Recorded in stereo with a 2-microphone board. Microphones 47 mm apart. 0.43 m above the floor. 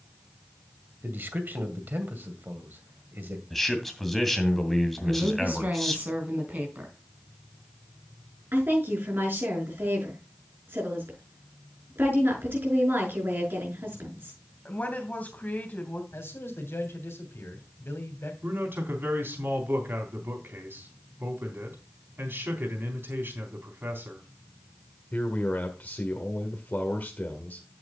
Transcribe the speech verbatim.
The description of the tempest that follows is that the ship's physician believes Missus Everett's serve in the paper. I thank you for my share of the favor, said Elizabeth, but I do not particularly like your way of getting husbands. And when it was created, what... As soon as the judge had disappeared, Billy Beck... Bruno took a very small book out of the bookcase, opened it, and shook it in imitation of the professor. Here we are apt to see only the flower stems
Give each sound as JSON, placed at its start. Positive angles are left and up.
{"t": 1.0, "sound": "a man speaking", "side_deg": -50, "distance_m": 2.0}
{"t": 3.5, "sound": "a man speaking", "side_deg": 5, "distance_m": 2.5}
{"t": 5.0, "sound": "a woman speaking", "side_deg": -35, "distance_m": 4.5}
{"t": 8.5, "sound": "a woman speaking", "side_deg": -50, "distance_m": 6.0}
{"t": 14.7, "sound": "a woman speaking", "side_deg": 40, "distance_m": 3.0}
{"t": 16.1, "sound": "a man speaking", "side_deg": 65, "distance_m": 3.0}
{"t": 18.4, "sound": "a man speaking", "side_deg": -55, "distance_m": 3.5}
{"t": 25.1, "sound": "a man speaking", "side_deg": 40, "distance_m": 1.7}